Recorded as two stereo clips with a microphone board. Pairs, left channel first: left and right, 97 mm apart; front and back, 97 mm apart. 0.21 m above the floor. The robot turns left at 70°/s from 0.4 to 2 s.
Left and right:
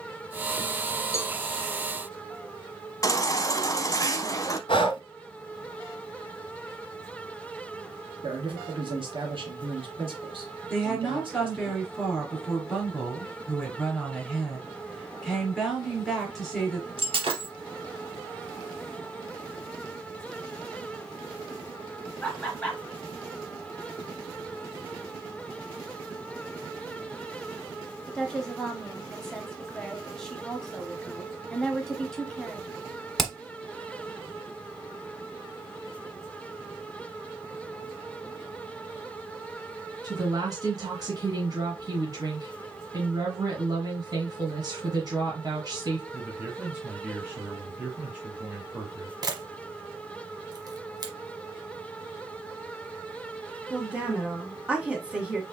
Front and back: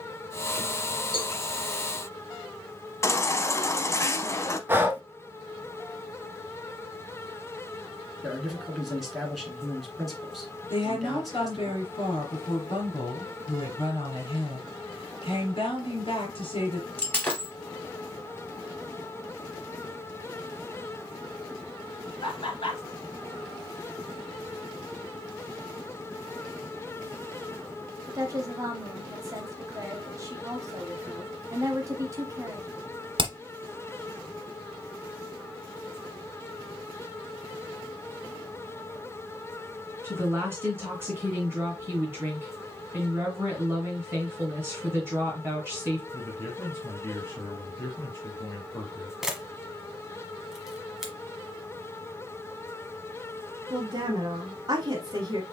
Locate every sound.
1.1 s a cowbell: 30° left, 0.9 m; by 1.4 s 15° left, 0.9 m
3.0 s a baby crying: 50° left, 0.6 m
4.7 s breathing: 110° left, 0.7 m
8.2 s a man speaking: 90° right, 1.9 m
10.7 s a woman speaking: straight ahead, 3 m
17.0 s breaking glass: 75° right, 2.5 m
22.2 s laughter: 15° left, 2.5 m
28.1 s a woman speaking: 170° left, 1.3 m
33.2 s hammering: straight behind, 1.3 m
40.0 s a woman speaking: 120° right, 2 m
46.1 s a man speaking: 30° right, 1.1 m
49.2 s a camera shutter: 95° right, 1.0 m
53.7 s a woman speaking: 165° right, 1.4 m